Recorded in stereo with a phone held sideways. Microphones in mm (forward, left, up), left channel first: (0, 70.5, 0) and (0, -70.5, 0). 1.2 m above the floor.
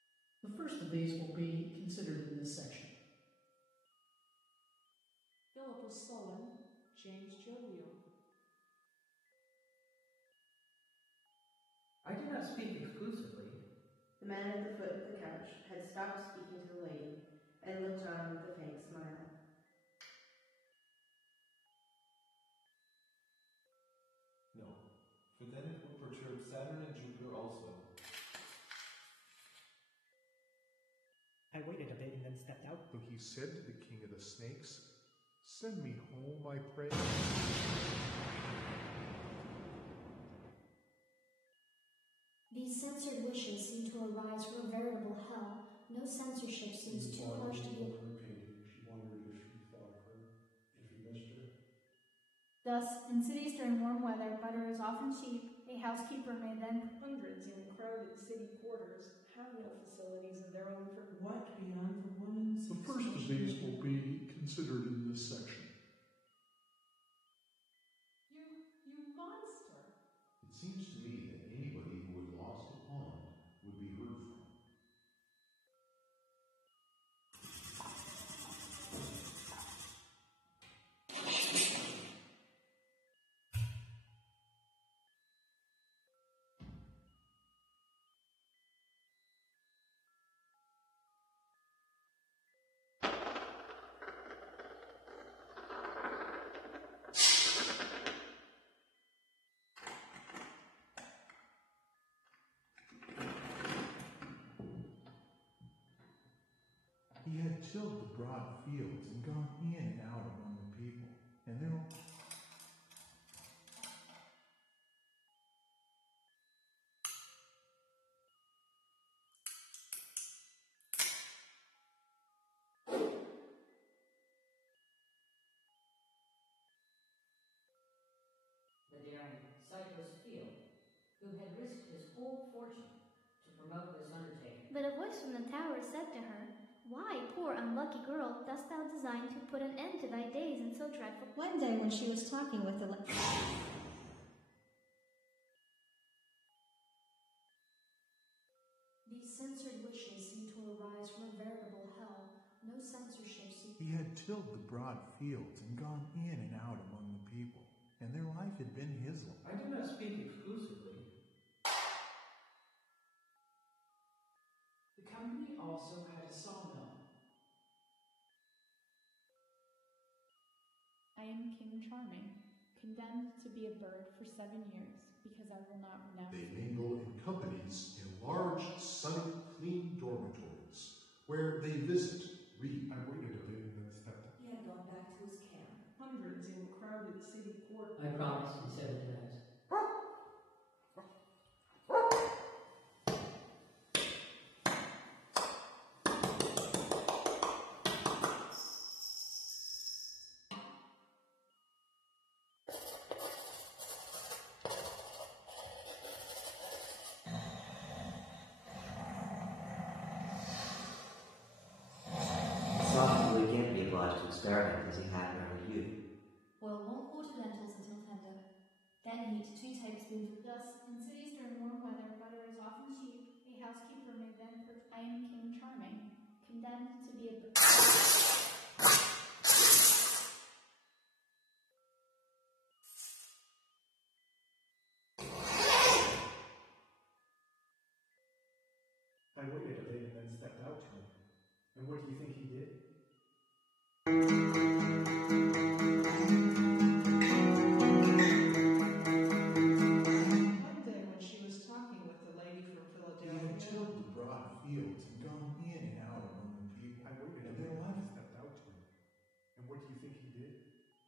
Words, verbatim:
The first of these will be considered in this section. Philip was sullen, James jovial. I did not speak exclusively. The man at the foot of the couch had stopped speaking to the lady and looked on with a faint smile. No, for then it would perturb Saturn and Jupiter also. I waited a bit and then stepped out. So he said to the king of the snakes, "Send me home, I pray." These censored wishes seem to arise from a veritable hell. No censorship seems too harsh to be. She wondered if he thought of her, if he missed her. Thus, in cities during warm weather, butter is often cheap. A housekeeper may then... Hundreds in crowded city quarters have no facilities of their own for... What beyond for women's... The first of these will be considered in this section. You, you monster! It seems to me that anybody who had lost a pond would be heard from. He had tilled the broad fields and gone in and out among the people, and then... The daring Cyprus Field, who had risked his whole fortune to promote this undertaking. But a voice from the tower said to her, "Why, poor unlucky girl, dost thou design to put an end to thy days in so dreadful..." One day when she was talking with the... These censored wishes seem to arise from a veritable hell. No censorship seems... He had tilled the broad fields and gone in and out among the people, and their life had been his life. I do not speak exclusively. The company also had a sawmill. I am King Charming, condemned to be a bird for seven years, because I will not renounce... They mingle in companies in large, sunny, clean dormitories, where they visit, read. I waited a bit and then stepped out. He had gone back to his camp. Hundreds in crowded city court. I promised in seven days. He can't be obliged to experiment as he had in early youth. Boil one quart of lentils until tender. Then heat two tablespoons. Thus, in cities during warm weather, butter is often cheap. A housekeeper may then put... I am King Charming, condemned to be a... I waited a bit and then stepped out to him. And what do you think he did? One day when she was talking with the lady from Philadelphia... He had tilled the broad fields and gone in and out among the people. I waited and their life stepped out to him. And what do you think he did?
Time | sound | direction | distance
0.4 | a man speaking | 20° right (ahead or behind) | 1.2 m
5.5 | a woman speaking | 65° left (ahead or behind) | 1.1 m
12.1 | a man speaking | 25° left (ahead or behind) | 2 m
14.2 | a woman speaking | 15° right (ahead or behind) | 2 m
20.0 | a finger snap | 20° left (ahead or behind) | 2 m
24.5 | a man speaking | 65° left (ahead or behind) | 1.4 m
28.0 | crumpling | 5° right (ahead or behind) | 1.0 m
31.5 | a man speaking | 70° left (ahead or behind) | 0.6 m
32.9 | a man speaking | centre (ahead or behind) | 0.6 m
36.9 | an explosion | 10° left (ahead or behind) | 0.6 m
42.5 | a woman speaking | 55° left (ahead or behind) | 1.2 m
46.9 | a man speaking | centre (ahead or behind) | 2 m
52.6 | a woman speaking | 15° right (ahead or behind) | 1.0 m
57.0 | a woman speaking | 60° right (ahead or behind) | 1.2 m
61.1 | a woman speaking | 70° left (ahead or behind) | 1.7 m
62.7 | a man speaking | 15° left (ahead or behind) | 1.1 m
68.3 | a woman speaking | 45° left (ahead or behind) | 1.4 m
70.4 | a man speaking | 45° left (ahead or behind) | 1.4 m
77.3 | cutlery clinking | 20° right (ahead or behind) | 0.6 m
78.9 | a cupboard door | 30° left (ahead or behind) | 1.7 m
81.1 | a sneeze | 60° right (ahead or behind) | 0.6 m
83.5 | a pop | 20° right (ahead or behind) | 2.5 m
86.6 | a thud | 80° left | 2.5 m
93.0 | a dropped coin | centre (ahead or behind) | 0.6 m
97.1 | breaking glass | 30° left (ahead or behind) | 3 m
99.8 | crumpling | 10° right (ahead or behind) | 1.0 m
104.4 | a crack | 5° left (ahead or behind) | 1.0 m
107.2 | a man speaking | 15° left (ahead or behind) | 0.7 m
111.9 | cutlery clinking | 65° right (ahead or behind) | 1.1 m
117.0 | a crack | 15° right (ahead or behind) | 0.9 m
122.9 | a whoosh | 35° left (ahead or behind) | 1.1 m
128.9 | a man speaking | 80° left | 3 m
134.7 | a woman speaking | 5° right (ahead or behind) | 0.7 m
141.4 | a woman speaking | 45° right (ahead or behind) | 0.7 m
143.1 | an explosion | 20° left (ahead or behind) | 3 m
149.1 | a woman speaking | 30° right (ahead or behind) | 1.5 m
153.8 | a man speaking | 15° left (ahead or behind) | 0.5 m
159.4 | a man speaking | 80° left | 3 m
161.7 | a clap | 45° right (ahead or behind) | 1.2 m
165.0 | a woman speaking | 25° left (ahead or behind) | 2.5 m
171.2 | a woman speaking | 50° right (ahead or behind) | 0.6 m
176.3 | a man speaking | 20° right (ahead or behind) | 2.5 m
182.9 | a man speaking | 55° right (ahead or behind) | 1.4 m
184.4 | a woman speaking | 75° left (ahead or behind) | 3 m
186.0 | a woman speaking | 45° right (ahead or behind) | 1.7 m
188.0 | a man speaking | 45° left (ahead or behind) | 2.5 m
189.7 | a dog barking | 20° left (ahead or behind) | 0.8 m
192.1 | a clap | 30° right (ahead or behind) | 0.7 m
198.5 | a bell | 40° right (ahead or behind) | 1.1 m
200.5 | a snare drum | 60° left (ahead or behind) | 0.7 m
202.7 | writing | 35° left (ahead or behind) | 0.6 m
207.3 | snoring | 10° right (ahead or behind) | 0.8 m
212.8 | a man speaking | 35° left (ahead or behind) | 1.2 m
216.6 | a woman speaking | 50° left (ahead or behind) | 1.5 m
220.4 | a woman speaking | 70° left (ahead or behind) | 1.8 m
224.9 | a woman speaking | 50° left (ahead or behind) | 1.3 m
227.6 | tearing paper | 25° left (ahead or behind) | 0.5 m
232.8 | a dropped coin | 20° left (ahead or behind) | 0.6 m
235.2 | a zipper | 30° right (ahead or behind) | 0.8 m
239.3 | a man speaking | 45° right (ahead or behind) | 2 m
244.1 | a guitar | 25° right (ahead or behind) | 0.9 m
250.6 | a woman speaking | 80° left | 1.9 m
253.2 | a man speaking | 55° left (ahead or behind) | 2 m
257.0 | a man speaking | 35° right (ahead or behind) | 1.3 m